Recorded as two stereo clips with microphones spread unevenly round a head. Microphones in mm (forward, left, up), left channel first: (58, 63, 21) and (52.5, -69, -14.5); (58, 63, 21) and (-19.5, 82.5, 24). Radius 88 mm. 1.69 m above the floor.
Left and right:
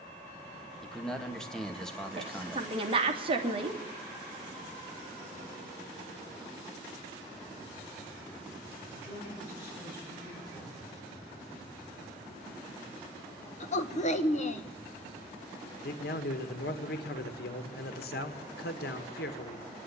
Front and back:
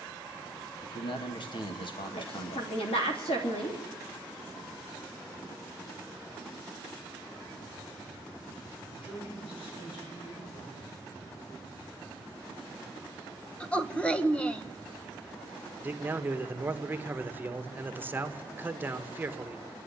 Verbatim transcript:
He could not understand his father's conduct. Something of that, certainly. Oh, goodness. Dick now knew that the north would recover the field, and that the south cut down fearfully.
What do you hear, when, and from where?
0.8 s a man speaking: 5° left, 2 m
2.2 s a woman speaking: 40° right, 3 m
8.9 s a woman speaking: 5° right, 9 m
13.6 s a woman speaking: 65° left, 1.6 m
15.8 s a man speaking: 100° left, 1.7 m